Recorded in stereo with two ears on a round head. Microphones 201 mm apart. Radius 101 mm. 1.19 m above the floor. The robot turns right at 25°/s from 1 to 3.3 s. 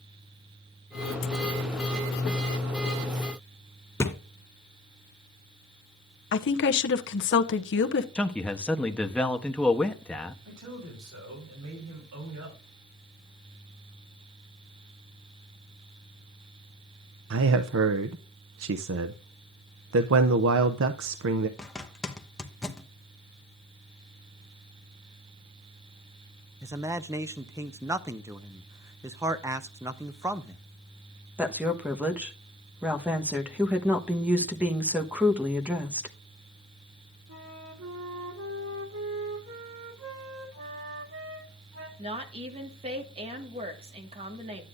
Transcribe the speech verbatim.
I think I should have consulted you before. Chunky has suddenly developed into a wit, Dad. I told him so and made him own up. I have heard, she said, that when the wild ducks spring their... His imagination paints nothing to him. His heart asks nothing from him. That's your privilege, Ralph answered, who had not been used to being so crudely addressed. Not even faith and works in combination.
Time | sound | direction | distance
4.0 | a thud | 10° left (ahead or behind) | 1.3 m
6.3 | a woman speaking | 55° left (ahead or behind) | 0.9 m
8.2 | a man speaking | 5° left (ahead or behind) | 0.8 m
10.4 | a man speaking | 85° right | 5 m
17.3 | a man speaking | 60° right (ahead or behind) | 0.5 m
21.6 | a zipper | 5° left (ahead or behind) | 1.0 m
26.6 | a man speaking | 10° right (ahead or behind) | 0.6 m
31.4 | a woman speaking | 5° right (ahead or behind) | 1.1 m
37.3 | a flute | 65° right (ahead or behind) | 1.8 m
42.0 | a woman speaking | 25° right (ahead or behind) | 1.7 m